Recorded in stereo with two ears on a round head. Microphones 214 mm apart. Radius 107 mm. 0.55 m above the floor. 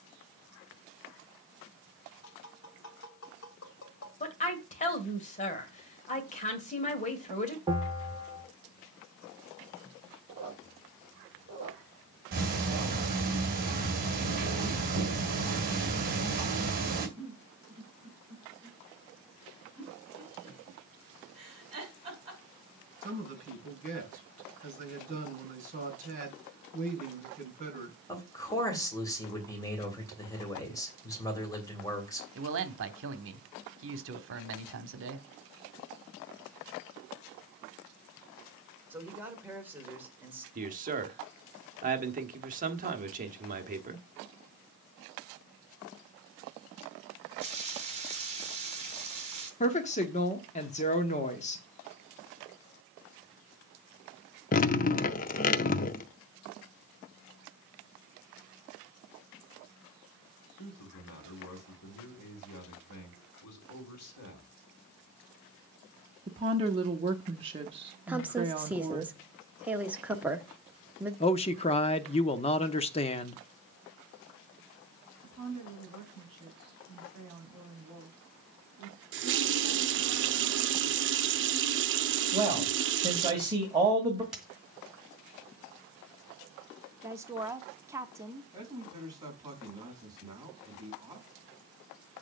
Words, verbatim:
But I tell you, sir, I can't see my way through it. Some of the people gasped, as they had done when they saw Tad waving the Confederate. Of course Lucy would be made over to the Hittaways, whose mother lived and worked. It will end by killing me, he used to affirm many times a day. So he got a pair of scissors and... Dear sir, I have been thinking for some time of changing my paper. Perfect signal and zero noise. Ponder little workmanships. Thompson's Seasons. Haley's Cooper. Mid oh, she cried, you will not understand. Ponder little workmanships in crayon or in wool. Well, since I see all the... Guys, Dora, Captain. I didn't finish that plucking nonsense now. It'd be off.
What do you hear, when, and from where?
2.2 s tapping: 70° left (ahead or behind), 2.5 m
4.2 s a woman speaking: 30° left (ahead or behind), 2 m
7.7 s a bell: 15° right (ahead or behind), 3 m
10.3 s a squeak: 30° right (ahead or behind), 5 m
12.3 s ticking: 40° right (ahead or behind), 2.5 m
17.2 s a giggle: 25° right (ahead or behind), 5.5 m
23.0 s a man speaking: 35° right (ahead or behind), 5.5 m
28.1 s a man speaking: 15° left (ahead or behind), 3 m
32.4 s a man speaking: 55° right (ahead or behind), 1.2 m
38.9 s a man speaking: 10° right (ahead or behind), 2.5 m
40.5 s a man speaking: 35° right (ahead or behind), 1.2 m
47.4 s frying: 30° right (ahead or behind), 4.5 m
49.6 s a woman speaking: 30° left (ahead or behind), 1.2 m
54.5 s dripping: 35° left (ahead or behind), 0.5 m
60.6 s a man speaking: 75° left (ahead or behind), 2.5 m
66.3 s a woman speaking: 25° right (ahead or behind), 0.7 m
68.1 s a woman speaking: 5° right (ahead or behind), 1.0 m
71.2 s a man speaking: 25° left (ahead or behind), 0.7 m
75.2 s a woman speaking: 25° right (ahead or behind), 3 m
79.1 s a running tap: 50° right (ahead or behind), 0.6 m
82.3 s a man speaking: 20° right (ahead or behind), 2 m
84.3 s a dropped coin: 5° right (ahead or behind), 1.2 m
87.0 s a woman speaking: 10° right (ahead or behind), 0.9 m
88.5 s a man speaking: 15° right (ahead or behind), 4.5 m